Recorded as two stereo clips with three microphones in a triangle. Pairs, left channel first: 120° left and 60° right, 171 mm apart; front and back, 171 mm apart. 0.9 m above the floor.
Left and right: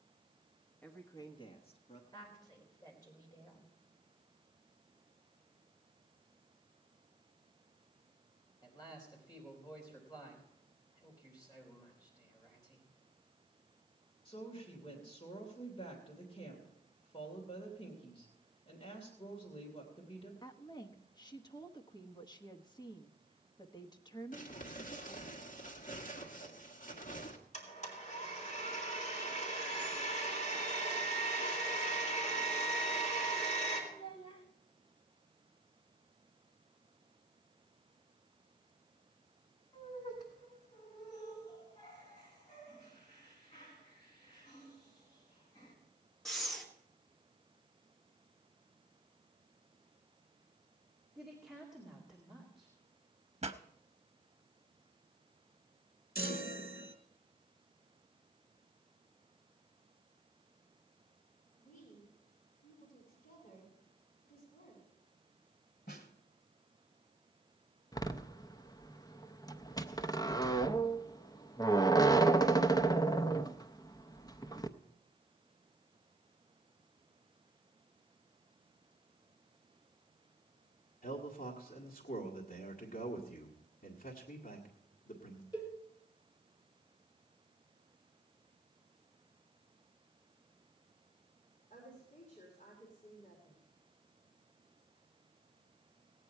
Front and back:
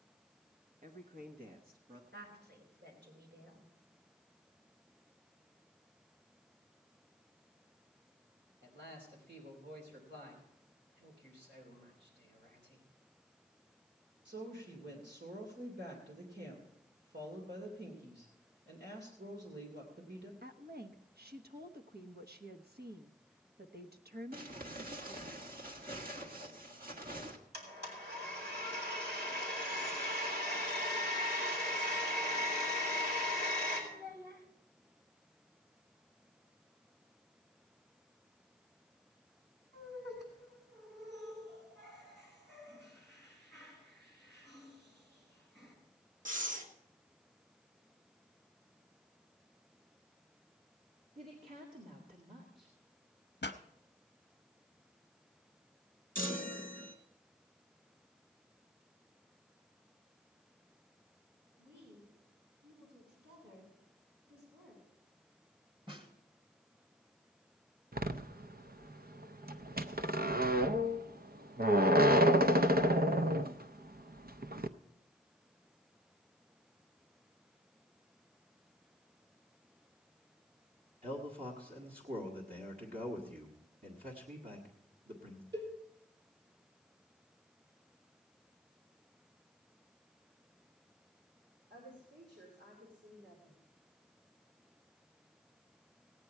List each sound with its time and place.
0.8 s a man speaking: 160° right, 1.1 m; by 2.0 s 160° left, 1.6 m
2.1 s a woman speaking: 175° right, 4 m
8.6 s a man speaking: 175° right, 3 m
14.2 s a woman speaking: straight behind, 2.5 m
20.4 s a woman speaking: straight behind, 1.1 m
24.3 s crumpling: 155° left, 1.6 m
27.5 s a blender: 165° left, 3.5 m
33.9 s a child speaking: straight behind, 2.5 m
39.7 s laughter: 170° right, 7 m
46.2 s breathing: 155° right, 1.6 m
51.1 s a woman speaking: 145° right, 2 m
53.4 s a pop: 10° right, 0.9 m
56.1 s a chime: 115° left, 1.8 m
61.6 s a woman speaking: 165° left, 8 m
65.9 s a snare drum: 125° left, 1.4 m
67.9 s a door slam: 175° right, 0.5 m
81.0 s a man speaking: 150° left, 1.7 m
85.5 s a cowbell: 175° right, 3 m
91.7 s a woman speaking: 165° left, 3 m